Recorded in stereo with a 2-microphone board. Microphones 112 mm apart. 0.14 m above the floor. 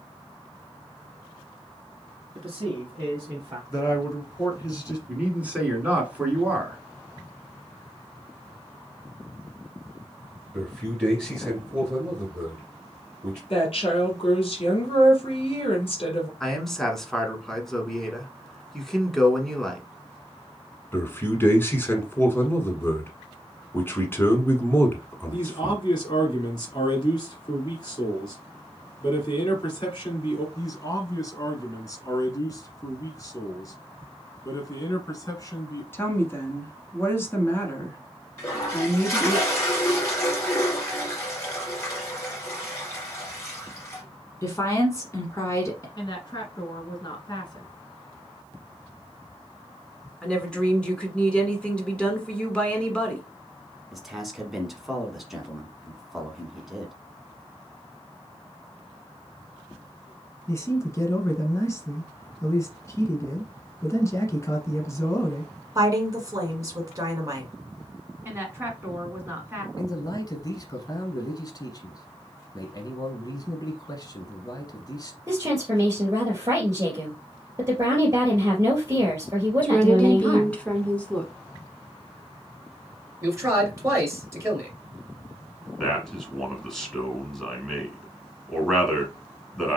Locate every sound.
2.4 s a man speaking: 50° right (ahead or behind), 3 m; by 3.6 s 25° right (ahead or behind), 2 m
3.7 s a man speaking: 35° left (ahead or behind), 1.9 m
5.1 s a man speaking: 10° right (ahead or behind), 1.6 m
10.5 s a man speaking: 15° right (ahead or behind), 1.7 m
13.5 s a woman speaking: 55° left (ahead or behind), 2.5 m
16.4 s a man speaking: 5° left (ahead or behind), 1.1 m
20.9 s a man speaking: 20° left (ahead or behind), 1.1 m
25.3 s a man speaking: 40° left (ahead or behind), 1.7 m
30.6 s a man speaking: 30° left (ahead or behind), 1.6 m
35.9 s a woman speaking: 20° left (ahead or behind), 1.3 m
38.4 s a toilet flushing: 25° left (ahead or behind), 2 m
44.4 s a woman speaking: 25° left (ahead or behind), 1.2 m
46.0 s a woman speaking: 40° left (ahead or behind), 1.7 m
50.2 s a woman speaking: 10° left (ahead or behind), 1.3 m
53.9 s a man speaking: centre (ahead or behind), 1.1 m
60.5 s a man speaking: 25° left (ahead or behind), 1.4 m
65.8 s a woman speaking: 30° right (ahead or behind), 1.6 m
68.2 s a woman speaking: 20° right (ahead or behind), 1.6 m
69.8 s a man speaking: 35° left (ahead or behind), 1.4 m
75.3 s a woman speaking: 30° right (ahead or behind), 3 m
79.6 s a woman speaking: 10° left (ahead or behind), 1.2 m
83.2 s a man speaking: 25° right (ahead or behind), 2 m
85.8 s a man speaking: 5° left (ahead or behind), 1.8 m